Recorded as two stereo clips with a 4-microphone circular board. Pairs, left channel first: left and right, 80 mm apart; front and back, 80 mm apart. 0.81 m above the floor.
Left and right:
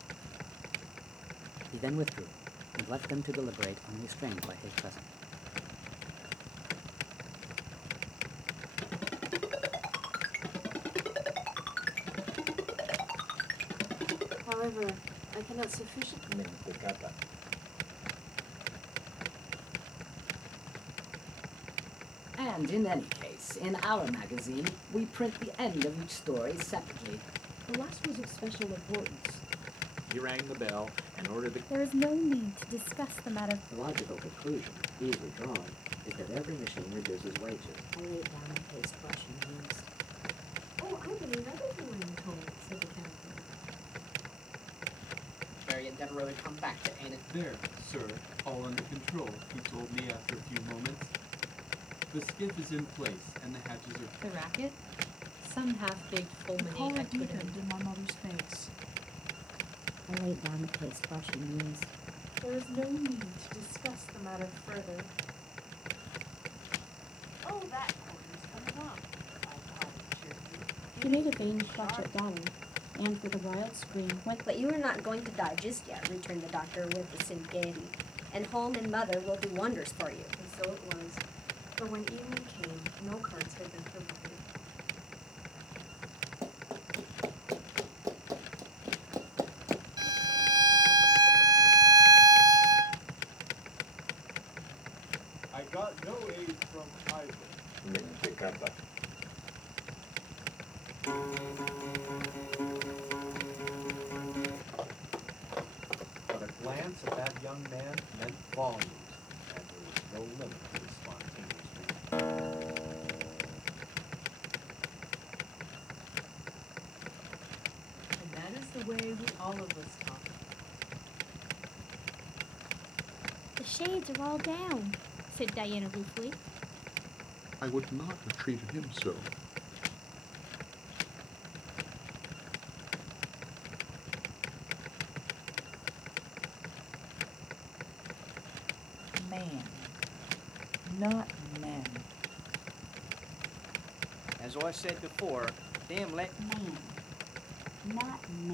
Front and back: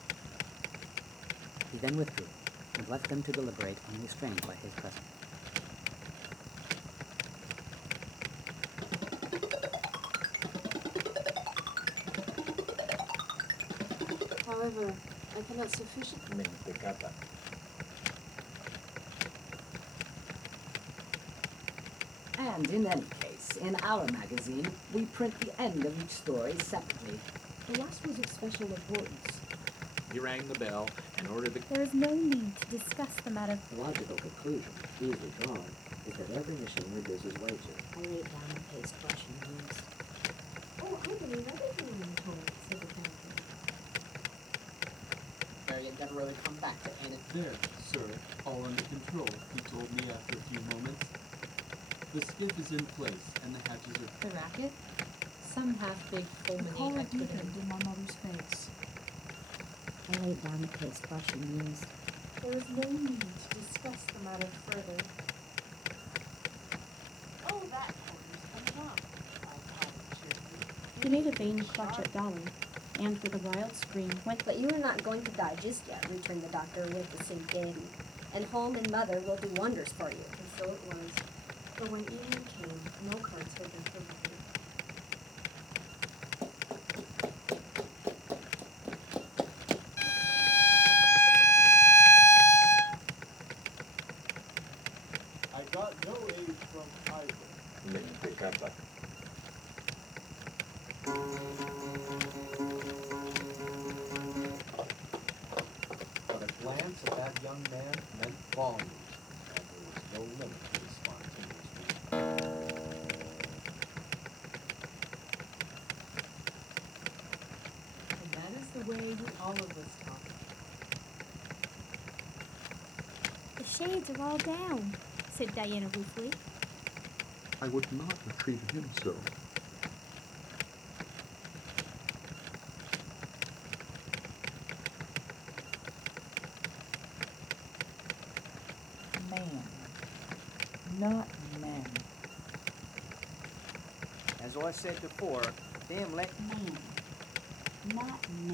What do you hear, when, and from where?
1.7 s a man speaking: 135° right, 0.5 m
4.4 s a cupboard door: 145° right, 0.9 m
8.8 s a ringtone: 165° left, 4.5 m
14.5 s a woman speaking: 155° right, 2.5 m
16.3 s a man speaking: 65° right, 0.9 m
22.4 s a man speaking: straight behind, 1.1 m
27.7 s a woman speaking: 160° left, 1.1 m
30.1 s a man speaking: 60° right, 1.1 m
31.7 s a woman speaking: 45° left, 0.6 m
33.7 s a man speaking: 165° right, 4 m
38.0 s a woman speaking: 80° left, 1.3 m
40.8 s a woman speaking: 165° right, 6 m
45.7 s a man speaking: 175° left, 4.5 m
47.3 s a man speaking: 165° left, 4 m
54.2 s a woman speaking: 160° right, 1.5 m
56.6 s a woman speaking: 20° right, 1.2 m
60.1 s a woman speaking: 145° right, 0.7 m
62.4 s a woman speaking: 170° right, 2.5 m
67.4 s a woman speaking: 150° left, 3 m
71.0 s a woman speaking: 95° left, 1.3 m
74.5 s a woman speaking: 170° left, 1.5 m
80.4 s a woman speaking: 170° right, 5.5 m
86.4 s running footsteps: 140° right, 2.5 m; by 89.8 s 85° right, 1.0 m
90.0 s a violin: 60° right, 0.5 m
95.5 s a man speaking: 165° left, 3.5 m
97.8 s a man speaking: 140° left, 1.7 m
101.1 s a guitar: 150° left, 0.6 m
104.7 s running footsteps: 170° right, 4 m; by 107.2 s 170° left, 3.5 m
106.3 s a man speaking: 160° right, 3.5 m
112.1 s a guitar: 55° left, 0.6 m
118.2 s a woman speaking: 175° left, 3 m
123.6 s a woman speaking: 30° left, 0.5 m
127.6 s a man speaking: straight ahead, 0.7 m
139.2 s a woman speaking: 5° right, 0.8 m
144.4 s a man speaking: 10° right, 0.6 m
146.4 s a woman speaking: 175° left, 5.5 m